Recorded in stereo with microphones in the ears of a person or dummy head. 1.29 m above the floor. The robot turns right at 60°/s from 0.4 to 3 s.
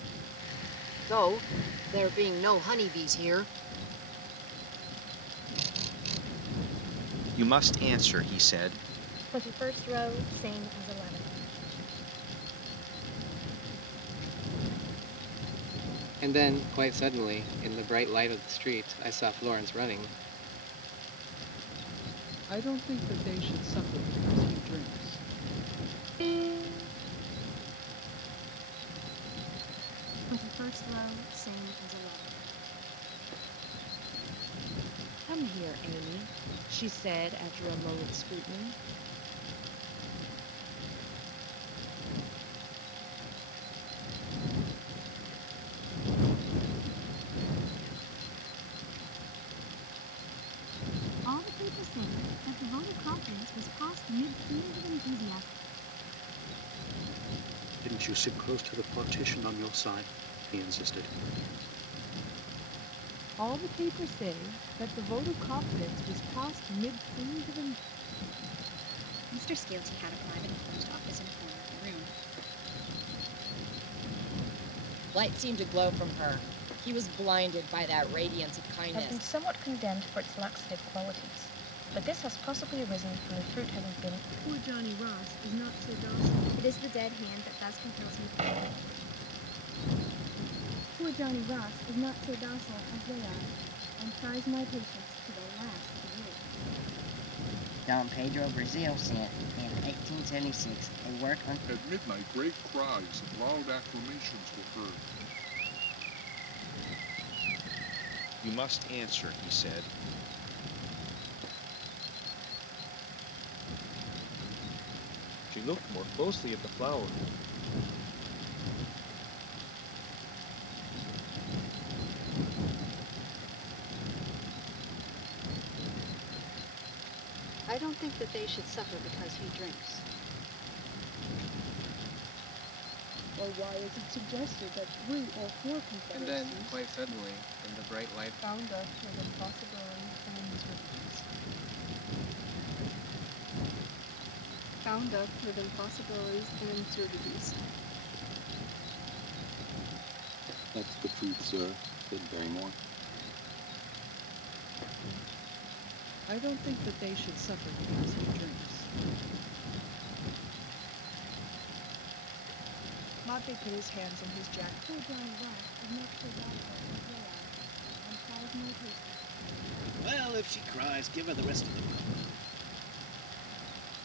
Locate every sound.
1.1 s a woman speaking: 160° left; by 3.5 s 85° right
5.5 s a drill: 35° right (ahead or behind)
7.4 s a man speaking: 70° right (ahead or behind)
9.3 s a woman speaking: 10° right (ahead or behind)
16.2 s a man speaking: 40° right (ahead or behind)
22.5 s a woman speaking: 5° right (ahead or behind)
26.2 s a piano: 30° right (ahead or behind)
30.3 s a woman speaking: 85° right
35.3 s a woman speaking: 50° right (ahead or behind)
51.2 s a woman speaking: 65° right (ahead or behind)
57.8 s a man speaking: 60° right (ahead or behind)
63.4 s a woman speaking: 5° right (ahead or behind)
69.3 s a woman speaking: 50° right (ahead or behind)
75.1 s a woman speaking: 40° right (ahead or behind)
78.9 s a woman speaking: centre (ahead or behind)
84.5 s a woman speaking: 55° right (ahead or behind)
86.6 s a woman speaking: 65° left (ahead or behind)
88.4 s dishes clattering: 30° right (ahead or behind)
91.0 s a woman speaking: 20° right (ahead or behind)
97.9 s a man speaking: 45° left (ahead or behind)
101.7 s a man speaking: 65° right (ahead or behind)
105.2 s a bird: 60° right (ahead or behind)
108.4 s a man speaking: 35° left (ahead or behind)
115.5 s a man speaking: 25° left (ahead or behind)
127.7 s a woman speaking: centre (ahead or behind)
133.4 s a woman speaking: 25° right (ahead or behind)
136.1 s a man speaking: centre (ahead or behind)
138.4 s a woman speaking: 25° left (ahead or behind)
144.8 s a woman speaking: 70° left (ahead or behind)
150.7 s a man speaking: 35° right (ahead or behind)
156.3 s a woman speaking: 45° right (ahead or behind)
163.2 s a woman speaking: 45° left (ahead or behind)
164.9 s a woman speaking: 35° right (ahead or behind)
170.0 s a man speaking: 45° right (ahead or behind)